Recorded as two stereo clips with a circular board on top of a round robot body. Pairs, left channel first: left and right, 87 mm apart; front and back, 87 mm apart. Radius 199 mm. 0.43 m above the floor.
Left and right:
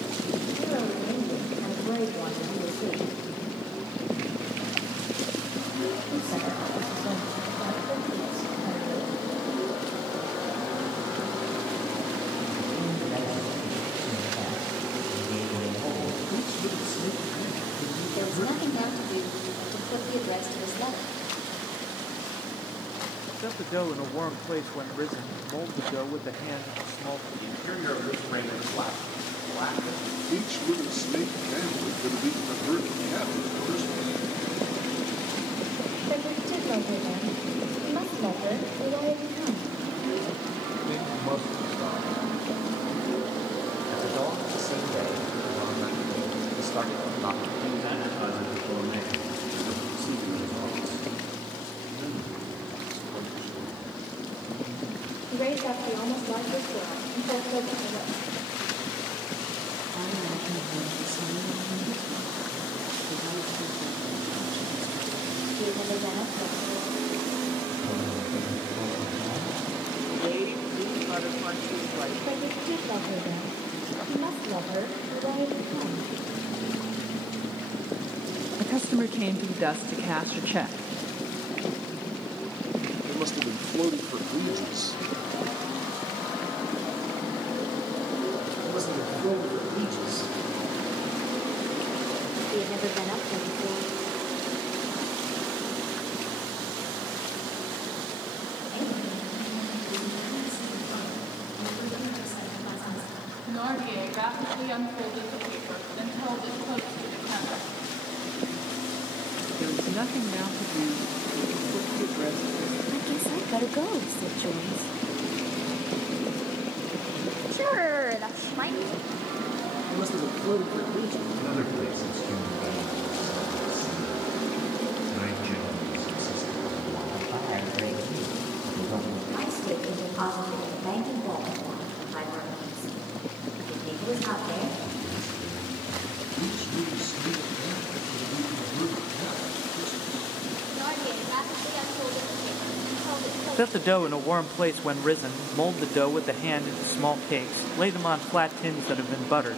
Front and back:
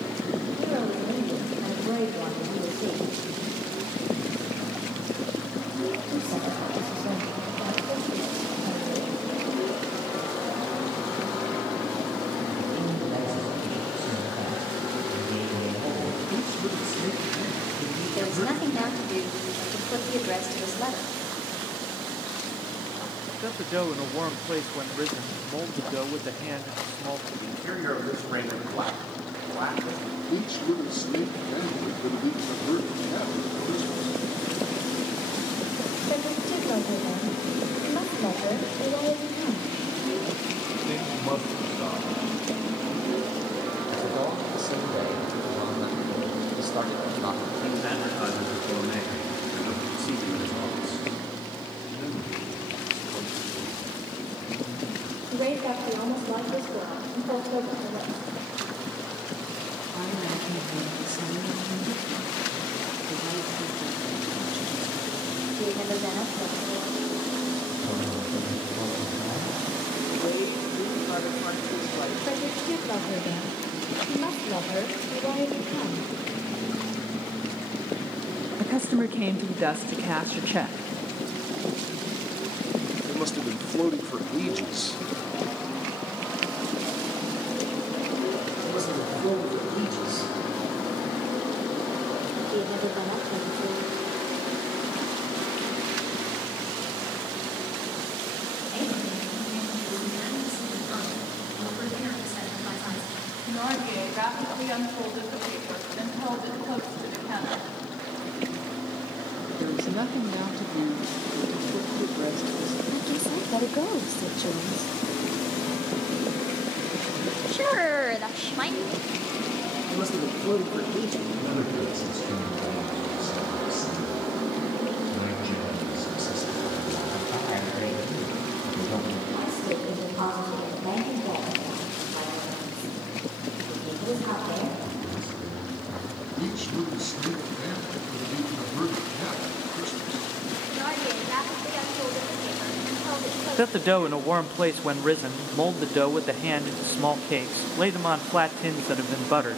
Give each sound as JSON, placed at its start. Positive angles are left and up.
{"t": 0.5, "sound": "a woman speaking", "azimuth_deg": 135, "distance_m": 3.5}
{"t": 6.1, "sound": "a woman speaking", "azimuth_deg": -160, "distance_m": 2.5}
{"t": 12.5, "sound": "a man speaking", "azimuth_deg": -165, "distance_m": 5.0}
{"t": 16.3, "sound": "a man speaking", "azimuth_deg": 125, "distance_m": 6.5}
{"t": 18.1, "sound": "a woman speaking", "azimuth_deg": 80, "distance_m": 2.5}
{"t": 23.4, "sound": "a man speaking", "azimuth_deg": 125, "distance_m": 0.9}
{"t": 27.3, "sound": "a man speaking", "azimuth_deg": 130, "distance_m": 4.5}
{"t": 30.3, "sound": "a man speaking", "azimuth_deg": 0, "distance_m": 1.8}
{"t": 36.1, "sound": "a woman speaking", "azimuth_deg": -45, "distance_m": 3.0}
{"t": 40.9, "sound": "a man speaking", "azimuth_deg": -85, "distance_m": 1.9}
{"t": 43.9, "sound": "a man speaking", "azimuth_deg": -145, "distance_m": 2.5}
{"t": 47.6, "sound": "a man speaking", "azimuth_deg": -95, "distance_m": 7.0}
{"t": 51.9, "sound": "a man speaking", "azimuth_deg": -55, "distance_m": 3.0}
{"t": 55.3, "sound": "a woman speaking", "azimuth_deg": 140, "distance_m": 2.5}
{"t": 59.9, "sound": "a woman speaking", "azimuth_deg": -105, "distance_m": 9.0}
{"t": 65.6, "sound": "a woman speaking", "azimuth_deg": -110, "distance_m": 3.5}
{"t": 67.7, "sound": "a man speaking", "azimuth_deg": -110, "distance_m": 9.0}
{"t": 70.1, "sound": "a woman speaking", "azimuth_deg": -35, "distance_m": 1.7}
{"t": 72.3, "sound": "a woman speaking", "azimuth_deg": -75, "distance_m": 2.5}
{"t": 78.6, "sound": "a woman speaking", "azimuth_deg": -135, "distance_m": 1.0}
{"t": 83.1, "sound": "a man speaking", "azimuth_deg": -90, "distance_m": 0.9}
{"t": 88.6, "sound": "a man speaking", "azimuth_deg": -135, "distance_m": 7.0}
{"t": 92.5, "sound": "a woman speaking", "azimuth_deg": -165, "distance_m": 2.5}
{"t": 98.7, "sound": "a woman speaking", "azimuth_deg": 105, "distance_m": 9.5}
{"t": 103.5, "sound": "a woman speaking", "azimuth_deg": -115, "distance_m": 5.0}
{"t": 109.6, "sound": "a woman speaking", "azimuth_deg": -155, "distance_m": 1.4}
{"t": 112.9, "sound": "a woman speaking", "azimuth_deg": 25, "distance_m": 1.1}
{"t": 117.5, "sound": "a woman speaking", "azimuth_deg": -100, "distance_m": 0.8}
{"t": 119.9, "sound": "a man speaking", "azimuth_deg": -95, "distance_m": 8.0}
{"t": 121.4, "sound": "a man speaking", "azimuth_deg": -160, "distance_m": 7.5}
{"t": 127.1, "sound": "a man speaking", "azimuth_deg": -50, "distance_m": 4.0}
{"t": 129.3, "sound": "a woman speaking", "azimuth_deg": 180, "distance_m": 8.5}
{"t": 134.8, "sound": "a man speaking", "azimuth_deg": 170, "distance_m": 3.0}
{"t": 136.4, "sound": "a man speaking", "azimuth_deg": 95, "distance_m": 5.5}
{"t": 140.7, "sound": "a woman speaking", "azimuth_deg": -110, "distance_m": 3.0}
{"t": 143.6, "sound": "a man speaking", "azimuth_deg": 130, "distance_m": 0.9}